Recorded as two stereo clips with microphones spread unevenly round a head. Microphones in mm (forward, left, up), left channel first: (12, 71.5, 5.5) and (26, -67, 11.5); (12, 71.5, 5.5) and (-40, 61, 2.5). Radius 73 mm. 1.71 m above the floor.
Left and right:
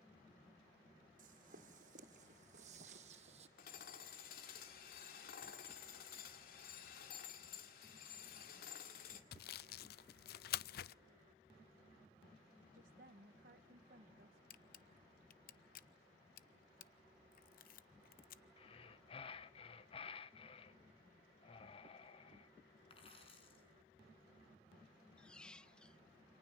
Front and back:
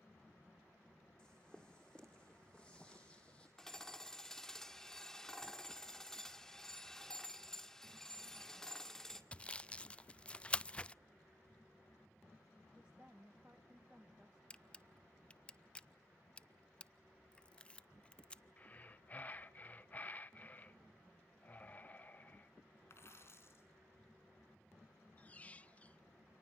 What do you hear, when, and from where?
1.2 s footsteps: 70° right, 3.5 m; by 3.5 s 65° right, 2.5 m
3.6 s hammering: 90° left, 2 m
9.3 s sawing: 80° left, 0.5 m
12.7 s a woman speaking: 95° right, 1.2 m
14.5 s a camera shutter: 80° left, 0.8 m
18.6 s breathing: 55° left, 0.9 m
22.9 s a dropped coin: 45° left, 7 m
25.2 s a squeak: 15° left, 0.6 m